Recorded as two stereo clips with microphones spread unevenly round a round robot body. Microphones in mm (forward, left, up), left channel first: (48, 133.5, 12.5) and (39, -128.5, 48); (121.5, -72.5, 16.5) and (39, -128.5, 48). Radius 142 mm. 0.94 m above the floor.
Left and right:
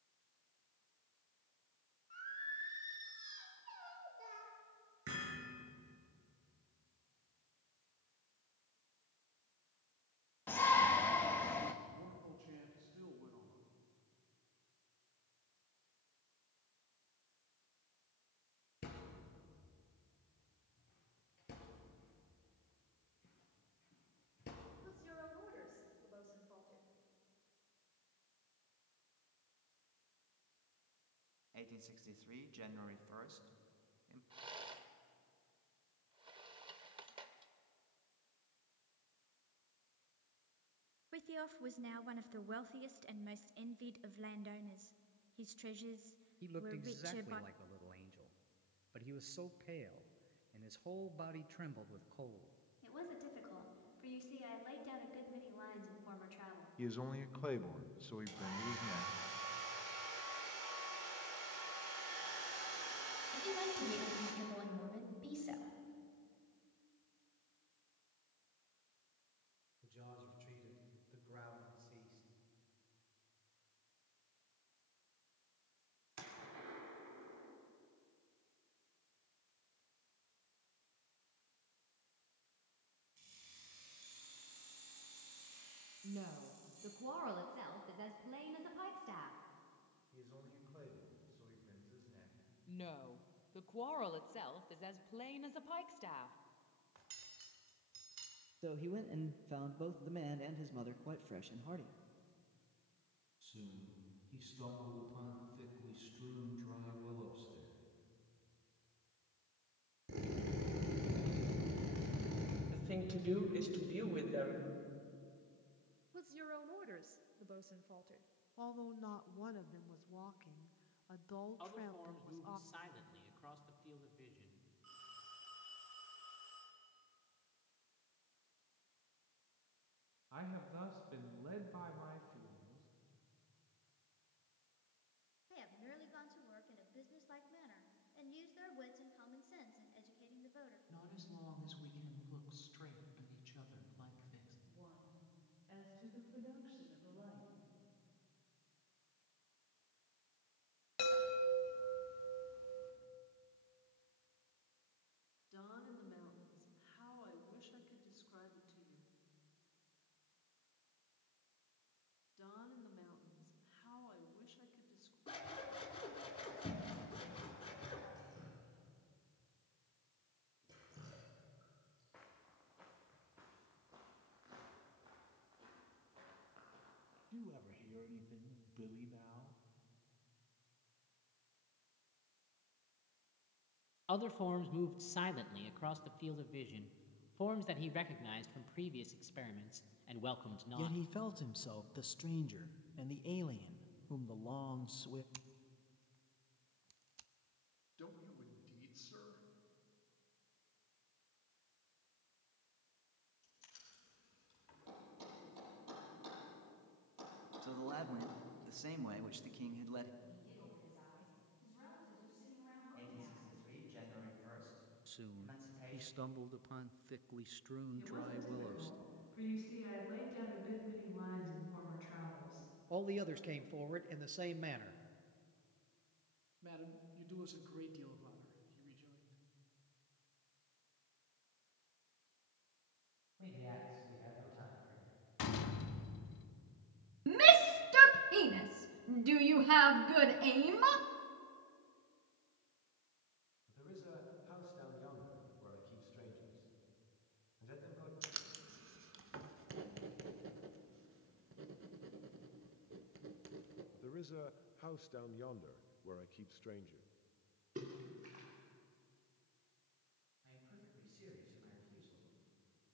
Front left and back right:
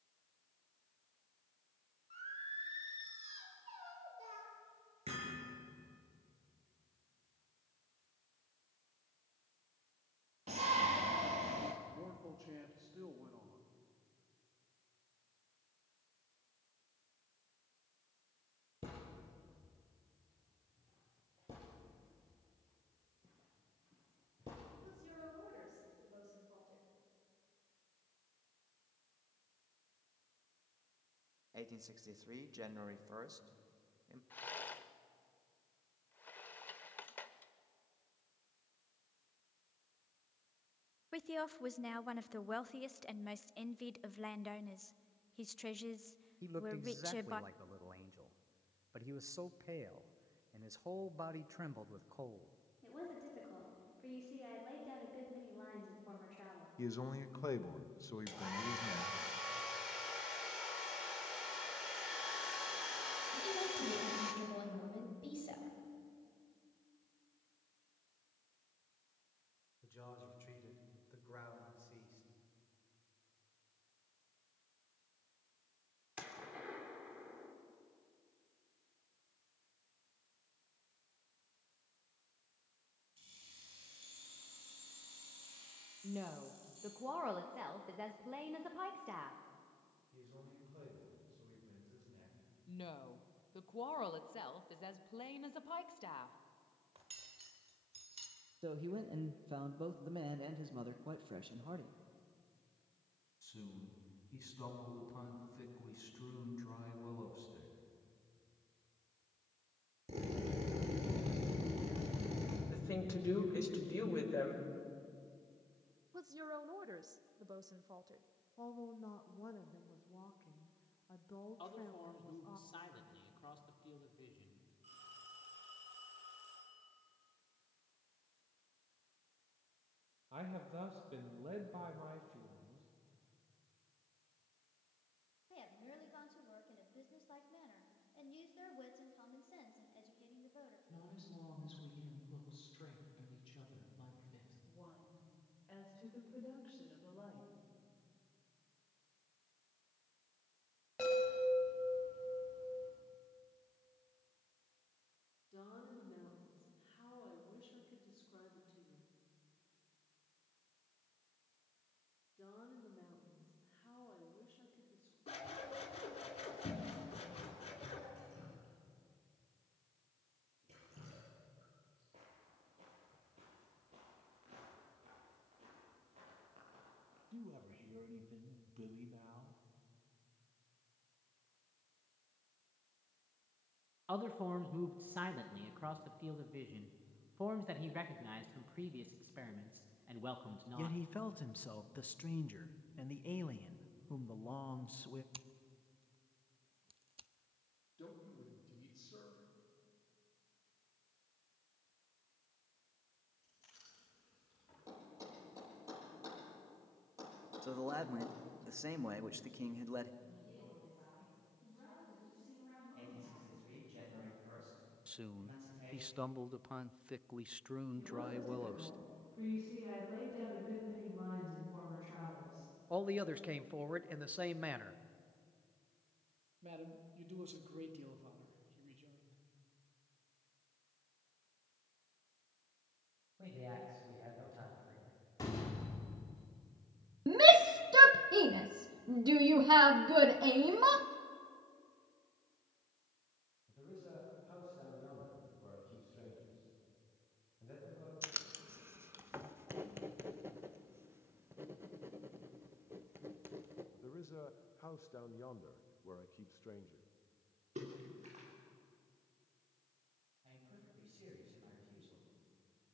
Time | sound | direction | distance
2.1 | singing | 155° right | 2 m
5.1 | hammering | 135° right | 8 m
10.5 | a shout | 170° left | 1.2 m
11.8 | a man speaking | 85° right | 1.6 m
18.8 | a thud | 150° left | 3.5 m
24.8 | a woman speaking | 175° right | 4 m
31.5 | a man speaking | 85° right | 1.3 m
34.3 | a rattle | 55° right | 0.7 m
41.1 | a woman speaking | 45° right | 0.7 m
46.4 | a man speaking | 80° right | 0.6 m
52.8 | a woman speaking | 120° left | 3 m
56.8 | a man speaking | 10° left | 1.2 m
58.3 | a hair dryer | 60° right | 3.5 m
63.3 | a woman speaking | 5° right | 4.5 m
69.8 | a man speaking | 30° right | 4.5 m
76.2 | a gunshot | 65° right | 3.5 m
83.2 | keys jangling | 125° right | 5.5 m
86.0 | a woman speaking | 60° right | 1.3 m
90.1 | a man speaking | 170° right | 4 m
92.7 | a woman speaking | 25° left | 0.9 m
97.0 | cutlery clinking | 140° right | 1.9 m
98.6 | a man speaking | 150° right | 0.6 m
103.4 | a man speaking | 25° right | 7 m
110.1 | a drill | 135° right | 4 m
112.7 | a woman speaking | 30° right | 5 m
116.1 | a woman speaking | 100° right | 0.7 m
118.6 | a woman speaking | 90° left | 0.7 m
121.6 | a man speaking | straight ahead | 2.5 m
124.8 | a phone ringing | 140° right | 6.5 m
130.3 | a man speaking | 130° right | 1.1 m
135.5 | a woman speaking | 50° left | 2.0 m
140.9 | a woman speaking | 75° left | 3 m
144.7 | a woman speaking | 45° right | 4.5 m
151.0 | a chime | 120° left | 3.5 m
155.5 | a woman speaking | 75° left | 2.5 m
162.4 | a woman speaking | 115° left | 1.6 m
165.3 | scissors | 15° left | 3.5 m
168.2 | dripping | 165° right | 5 m
172.1 | footsteps | 175° left | 3.5 m
177.3 | a man speaking | 160° right | 1.2 m
184.1 | a man speaking | 125° left | 0.7 m
190.8 | a man speaking | 45° left | 0.8 m
195.3 | scissors | 100° right | 0.5 m
198.0 | a man speaking | 80° left | 2.5 m
203.4 | writing | 105° left | 8 m
204.9 | a thud | 90° right | 10 m
207.6 | a man speaking | 75° right | 1.3 m
210.2 | a woman speaking | 110° left | 9 m
212.9 | a man speaking | 175° right | 6.5 m
215.1 | a man speaking | 50° right | 0.5 m
218.0 | a woman speaking | 140° left | 8 m
222.9 | a man speaking | 50° right | 0.7 m
226.6 | a man speaking | 140° right | 1.3 m
233.4 | a man speaking | 95° right | 5 m
235.4 | a door slam | 110° left | 1.2 m
237.3 | a shout | 90° right | 0.6 m
243.7 | a man speaking | 120° left | 6 m
248.2 | writing | 65° right | 1.2 m
253.9 | a man speaking | 60° left | 0.7 m
257.8 | a splash | 160° right | 3 m
260.4 | a man speaking | 135° right | 6 m